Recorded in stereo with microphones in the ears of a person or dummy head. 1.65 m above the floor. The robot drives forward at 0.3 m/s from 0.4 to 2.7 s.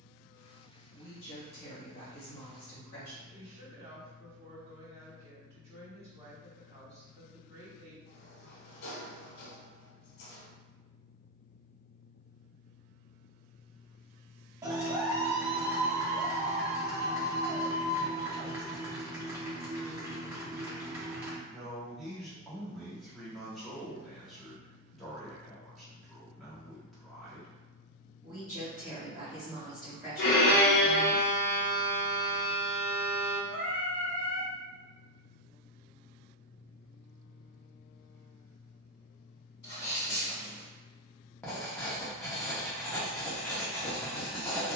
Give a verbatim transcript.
We joked Terry about his modest impression. He shook it off before going out again to join his wife at the house of the great lady. No, he's only three months old, answered Daria Alexandrovna with pride. We joked Terry about his modest impression.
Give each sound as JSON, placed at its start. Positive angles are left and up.
{"t": 0.9, "sound": "a woman speaking", "side_deg": 60, "distance_m": 0.9}
{"t": 3.3, "sound": "a woman speaking", "side_deg": -35, "distance_m": 1.3}
{"t": 8.1, "sound": "a sliding door", "side_deg": 65, "distance_m": 0.8}
{"t": 14.6, "sound": "a clap", "side_deg": -15, "distance_m": 0.7}
{"t": 21.5, "sound": "a man speaking", "side_deg": 0, "distance_m": 1.1}
{"t": 28.2, "sound": "a woman speaking", "side_deg": -20, "distance_m": 0.9}
{"t": 30.2, "sound": "a violin", "side_deg": 55, "distance_m": 0.7}
{"t": 33.5, "sound": "singing", "side_deg": 75, "distance_m": 0.9}
{"t": 39.6, "sound": "a sneeze", "side_deg": 25, "distance_m": 1.9}
{"t": 41.4, "sound": "writing", "side_deg": 10, "distance_m": 0.7}